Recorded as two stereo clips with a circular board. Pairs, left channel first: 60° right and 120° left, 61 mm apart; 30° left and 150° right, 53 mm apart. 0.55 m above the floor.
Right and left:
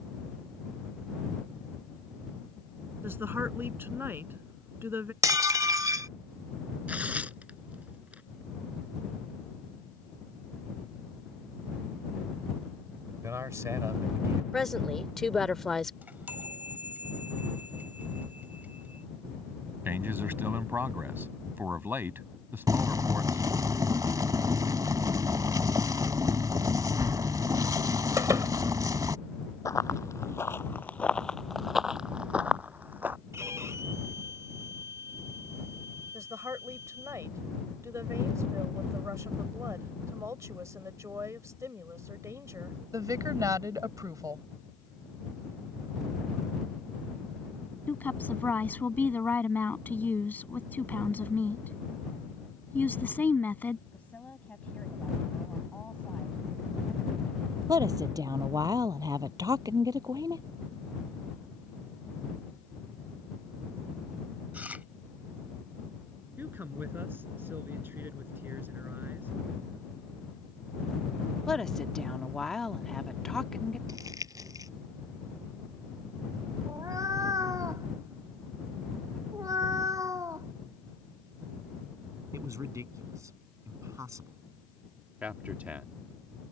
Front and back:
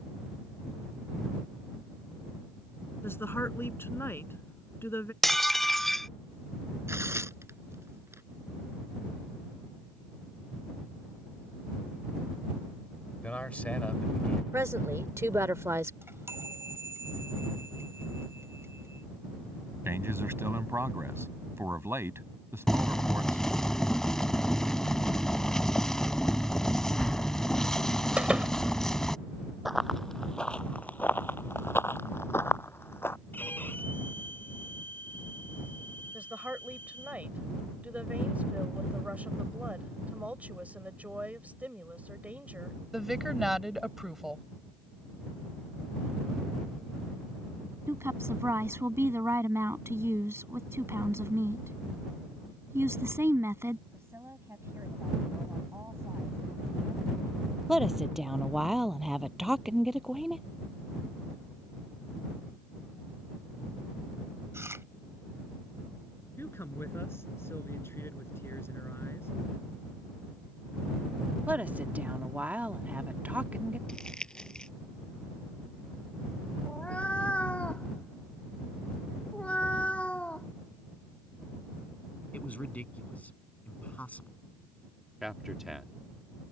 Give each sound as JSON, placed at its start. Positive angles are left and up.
{"t": 3.0, "sound": "a woman speaking", "azimuth_deg": 70}
{"t": 5.2, "sound": "dishes clattering", "azimuth_deg": 115}
{"t": 6.9, "sound": "tearing paper", "azimuth_deg": -175}
{"t": 13.2, "sound": "a man speaking", "azimuth_deg": 90}
{"t": 14.5, "sound": "a woman speaking", "azimuth_deg": -140}
{"t": 16.0, "sound": "a chime", "azimuth_deg": 180}
{"t": 19.9, "sound": "a man speaking", "azimuth_deg": 175}
{"t": 22.7, "sound": "boiling", "azimuth_deg": 110}
{"t": 28.2, "sound": "a door slam", "azimuth_deg": 140}
{"t": 29.6, "sound": "running footsteps", "azimuth_deg": -60}
{"t": 33.3, "sound": "a violin", "azimuth_deg": 80}
{"t": 36.1, "sound": "a woman speaking", "azimuth_deg": 150}
{"t": 42.9, "sound": "a woman speaking", "azimuth_deg": 125}
{"t": 47.9, "sound": "a woman speaking", "azimuth_deg": -120}
{"t": 53.9, "sound": "a woman speaking", "azimuth_deg": -125}
{"t": 57.7, "sound": "a woman speaking", "azimuth_deg": 125}
{"t": 64.5, "sound": "chewing", "azimuth_deg": -175}
{"t": 66.4, "sound": "a man speaking", "azimuth_deg": 65}
{"t": 71.5, "sound": "a woman speaking", "azimuth_deg": -135}
{"t": 73.9, "sound": "crumpling", "azimuth_deg": 105}
{"t": 76.7, "sound": "a cat meowing", "azimuth_deg": 95}
{"t": 82.3, "sound": "a man speaking", "azimuth_deg": 90}
{"t": 85.2, "sound": "a man speaking", "azimuth_deg": 130}